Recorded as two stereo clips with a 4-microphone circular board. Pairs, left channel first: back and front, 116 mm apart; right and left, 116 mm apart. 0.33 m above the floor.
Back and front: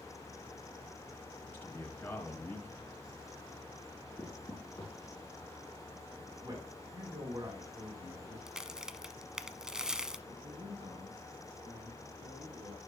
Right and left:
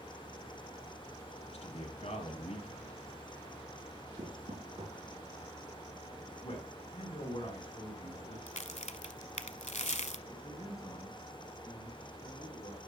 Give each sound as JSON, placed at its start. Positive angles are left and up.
{"t": 1.4, "sound": "a man speaking", "azimuth_deg": -110, "distance_m": 4.0}
{"t": 4.2, "sound": "knocking", "azimuth_deg": 120, "distance_m": 3.5}
{"t": 6.4, "sound": "a man speaking", "azimuth_deg": -55, "distance_m": 4.5}
{"t": 8.5, "sound": "a crack", "azimuth_deg": -85, "distance_m": 0.9}
{"t": 10.3, "sound": "a man speaking", "azimuth_deg": -30, "distance_m": 4.5}